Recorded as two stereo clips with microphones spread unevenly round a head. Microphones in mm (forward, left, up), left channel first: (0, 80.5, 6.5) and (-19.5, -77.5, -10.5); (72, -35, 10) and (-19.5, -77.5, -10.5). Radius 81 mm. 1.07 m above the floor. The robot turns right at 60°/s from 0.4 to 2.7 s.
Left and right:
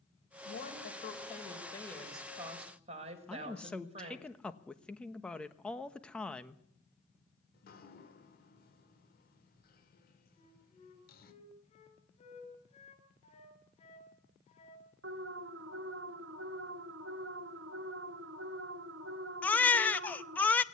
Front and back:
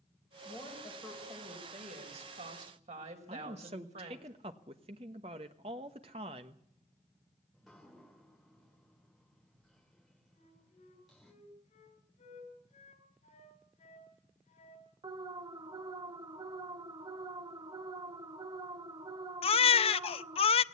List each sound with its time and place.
0.5 s a woman speaking: 75° left, 4 m; by 4.3 s 150° right, 4 m
3.3 s a woman speaking: 170° left, 1.2 m
7.5 s dripping: 110° left, 1.9 m
10.3 s a flute: 30° left, 8 m
15.0 s an alarm: 110° right, 1.2 m
19.4 s a baby crying: 5° left, 0.6 m